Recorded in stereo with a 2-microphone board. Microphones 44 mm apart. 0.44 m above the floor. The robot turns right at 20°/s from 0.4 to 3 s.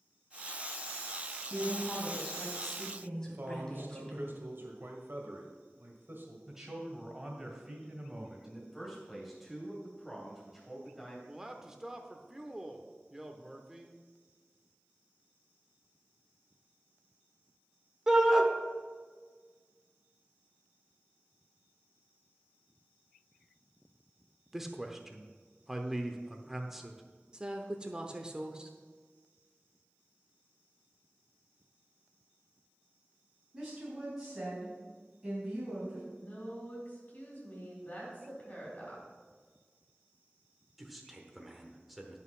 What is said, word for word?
Human mothers like sweet things with brandy and sugar. Some crystals are quite feathery, like thistle. The children were on their feet in a moment. In the first place, two of the prongs which hold the diamond... We'll have to stop for fuel, yelled Murphy. This question I leave unanswered. Serve with tomato sauce. Mister Woods said, in view of the... No, excuse me, that's a paradox. Just take the man, said Mister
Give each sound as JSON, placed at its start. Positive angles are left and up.
{"t": 1.5, "sound": "a woman speaking", "azimuth_deg": -15, "distance_m": 3.0}
{"t": 3.2, "sound": "a man speaking", "side_deg": -55, "distance_m": 1.9}
{"t": 6.5, "sound": "a man speaking", "side_deg": -5, "distance_m": 1.8}
{"t": 8.4, "sound": "a man speaking", "side_deg": -5, "distance_m": 3.0}
{"t": 11.3, "sound": "a man speaking", "side_deg": -10, "distance_m": 0.8}
{"t": 18.1, "sound": "a shout", "side_deg": -15, "distance_m": 1.3}
{"t": 24.5, "sound": "a man speaking", "side_deg": -5, "distance_m": 0.9}
{"t": 27.3, "sound": "a woman speaking", "side_deg": -20, "distance_m": 0.8}
{"t": 33.5, "sound": "a woman speaking", "side_deg": -5, "distance_m": 4.0}
{"t": 36.1, "sound": "a woman speaking", "side_deg": 35, "distance_m": 4.0}
{"t": 40.8, "sound": "a man speaking", "side_deg": -5, "distance_m": 1.1}